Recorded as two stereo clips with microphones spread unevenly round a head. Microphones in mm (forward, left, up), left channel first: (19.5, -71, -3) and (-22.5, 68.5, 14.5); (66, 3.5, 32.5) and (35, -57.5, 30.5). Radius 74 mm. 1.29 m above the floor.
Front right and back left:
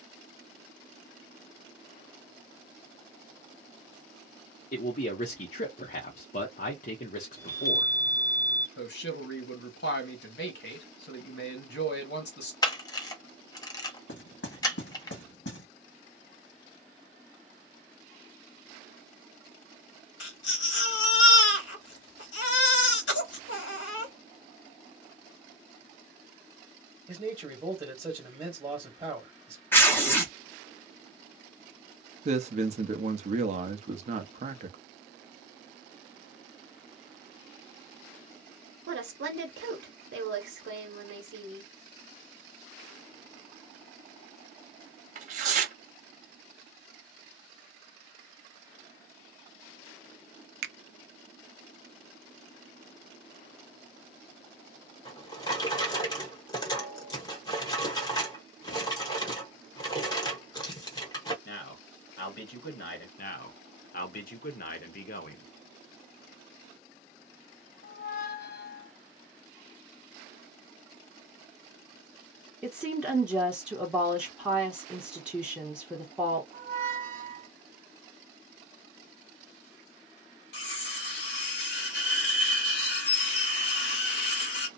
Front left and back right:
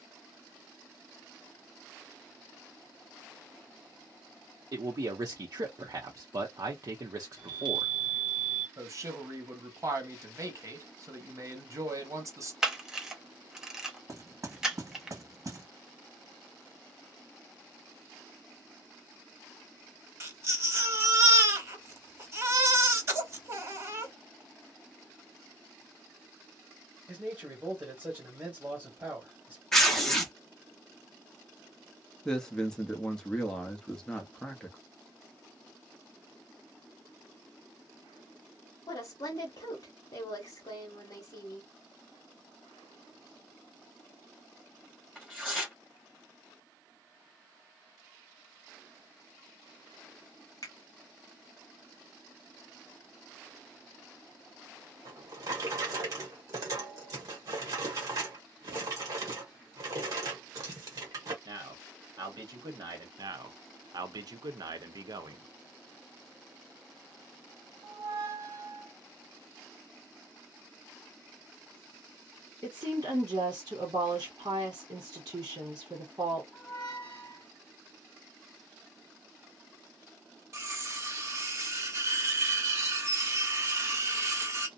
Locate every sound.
4.7 s a man speaking: 90° right, 0.7 m
7.4 s a chime: 145° right, 0.6 m
8.8 s a man speaking: 75° right, 1.4 m
12.6 s a camera shutter: 45° right, 0.6 m
14.1 s knocking: 75° right, 1.4 m
20.2 s a baby crying: 70° right, 1.3 m
27.1 s a man speaking: 175° left, 1.2 m
29.7 s tearing paper: 5° right, 0.8 m
32.2 s a man speaking: 145° left, 0.7 m
38.9 s a woman speaking: 100° left, 1.0 m
45.1 s tearing paper: 150° left, 1.0 m
50.6 s a finger snap: 130° left, 0.5 m
55.0 s a drawer: 130° right, 1.0 m
61.5 s a man speaking: 90° right, 1.0 m
63.2 s a man speaking: 95° right, 0.8 m
67.8 s a squeak: 75° right, 0.8 m
72.6 s a woman speaking: 170° right, 0.8 m
76.5 s a squeak: 135° left, 0.9 m
80.5 s cutlery clinking: 75° right, 1.2 m